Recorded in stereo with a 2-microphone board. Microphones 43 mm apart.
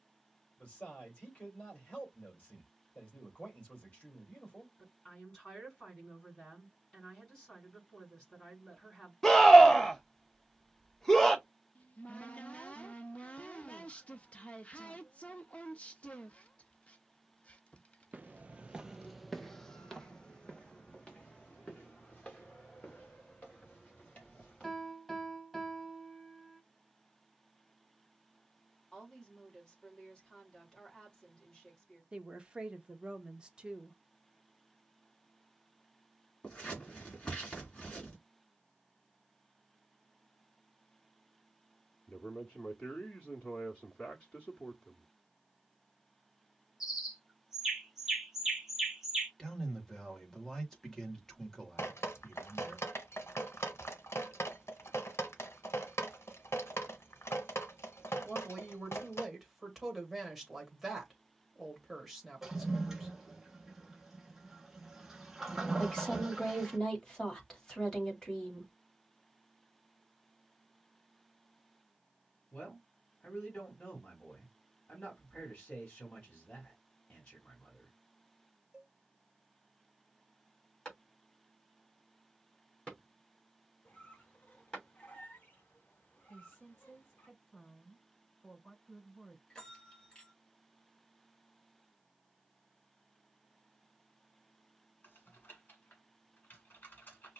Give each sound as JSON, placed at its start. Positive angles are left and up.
{"t": 0.6, "sound": "a man speaking", "side_deg": 25, "distance_m": 2.5}
{"t": 4.8, "sound": "a woman speaking", "side_deg": 10, "distance_m": 4.5}
{"t": 9.2, "sound": "a scream", "side_deg": 10, "distance_m": 0.8}
{"t": 11.8, "sound": "a cupboard door", "side_deg": 30, "distance_m": 0.6}
{"t": 18.1, "sound": "footsteps", "side_deg": -40, "distance_m": 0.6}
{"t": 24.6, "sound": "a piano", "side_deg": 0, "distance_m": 2.5}
{"t": 28.9, "sound": "a woman speaking", "side_deg": 15, "distance_m": 2.0}
{"t": 32.1, "sound": "a woman speaking", "side_deg": -25, "distance_m": 0.8}
{"t": 36.4, "sound": "scissors", "side_deg": 20, "distance_m": 2.5}
{"t": 42.1, "sound": "a man speaking", "side_deg": 20, "distance_m": 0.9}
{"t": 46.8, "sound": "a bird", "side_deg": -10, "distance_m": 1.4}
{"t": 49.4, "sound": "a man speaking", "side_deg": 10, "distance_m": 1.8}
{"t": 51.8, "sound": "dripping", "side_deg": 75, "distance_m": 1.0}
{"t": 58.2, "sound": "a woman speaking", "side_deg": -5, "distance_m": 1.9}
{"t": 62.4, "sound": "a toilet flushing", "side_deg": -10, "distance_m": 1.0}
{"t": 65.8, "sound": "a woman speaking", "side_deg": 15, "distance_m": 2.0}
{"t": 72.5, "sound": "a man speaking", "side_deg": 25, "distance_m": 2.0}
{"t": 78.7, "sound": "a cowbell", "side_deg": -20, "distance_m": 0.7}
{"t": 80.8, "sound": "a clap", "side_deg": 20, "distance_m": 3.0}
{"t": 83.8, "sound": "a squeak", "side_deg": 40, "distance_m": 1.3}
{"t": 86.3, "sound": "a woman speaking", "side_deg": 20, "distance_m": 3.5}
{"t": 89.5, "sound": "a bell", "side_deg": 15, "distance_m": 1.6}
{"t": 95.0, "sound": "typing on a keyboard", "side_deg": 45, "distance_m": 2.0}